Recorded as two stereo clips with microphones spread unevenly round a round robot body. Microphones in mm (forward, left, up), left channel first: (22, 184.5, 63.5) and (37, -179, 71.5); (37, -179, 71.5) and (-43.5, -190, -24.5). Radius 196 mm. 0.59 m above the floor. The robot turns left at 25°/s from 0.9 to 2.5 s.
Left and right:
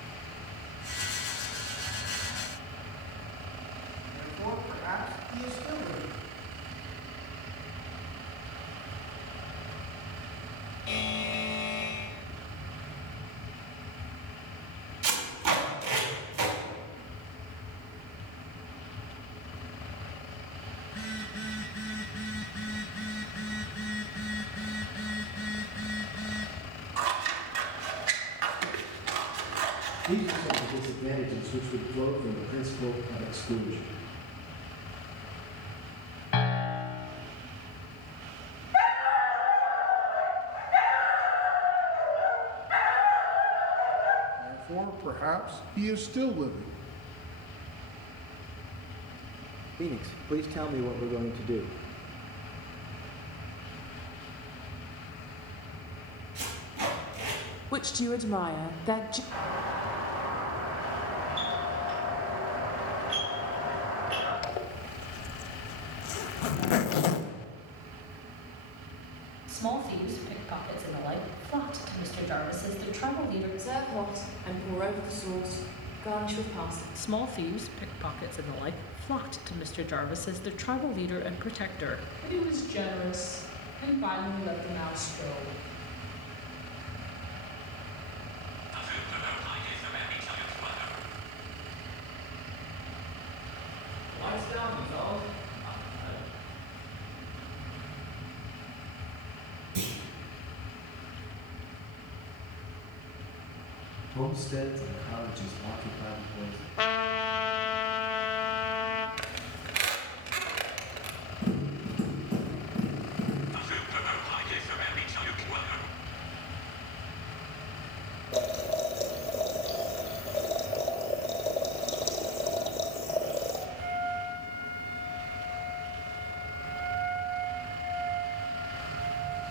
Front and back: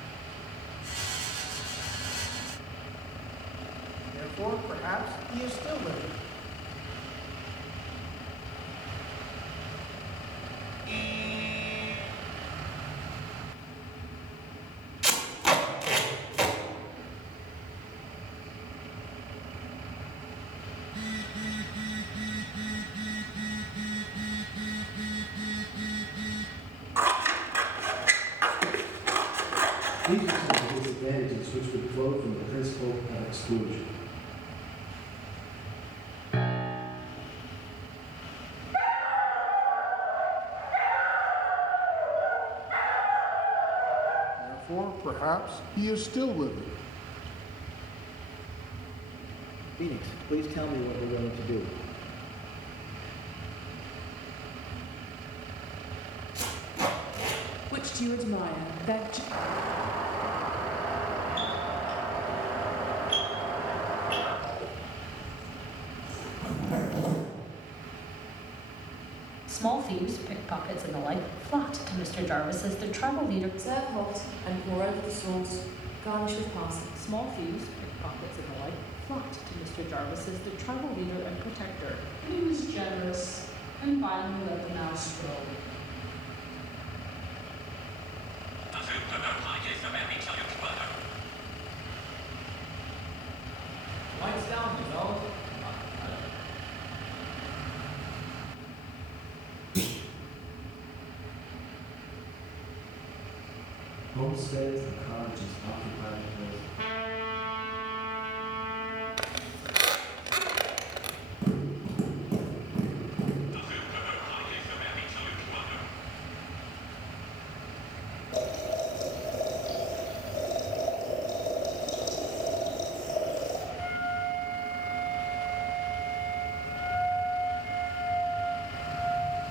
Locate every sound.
4.1 s a man speaking: 115° right, 3 m
10.9 s a buzzer: 140° left, 0.9 m
15.0 s tape being pulled: 115° right, 2.5 m
20.9 s a phone buzzing: 175° left, 2 m
27.0 s scissors: 120° right, 0.7 m
30.1 s a man speaking: 160° right, 4.5 m
36.3 s a piano: 65° left, 1.4 m
38.7 s a dog barking: 145° left, 1.7 m
44.4 s a man speaking: 120° right, 0.8 m
49.8 s a man speaking: 15° right, 0.7 m
56.4 s tape being pulled: 125° right, 4 m
57.7 s a woman speaking: 20° left, 0.7 m
59.3 s a doorbell: 140° right, 4 m
64.4 s a zipper: 95° left, 0.6 m
69.5 s a woman speaking: 85° right, 3 m
73.6 s a woman speaking: 175° right, 2.5 m
77.0 s a woman speaking: 135° left, 0.7 m
82.2 s a woman speaking: 160° left, 2.5 m
88.7 s whispering: 110° right, 3 m
94.1 s a man speaking: 130° right, 3.5 m
99.8 s a clunk: 85° right, 5 m
104.1 s a man speaking: 160° left, 4 m
106.8 s a trumpet: 100° left, 0.7 m
109.2 s a squeak: 125° right, 1.0 m
111.4 s tapping: 155° right, 5 m
113.5 s whispering: 50° left, 0.8 m
118.3 s boiling: 35° left, 1.1 m
123.8 s a flute: 135° right, 3 m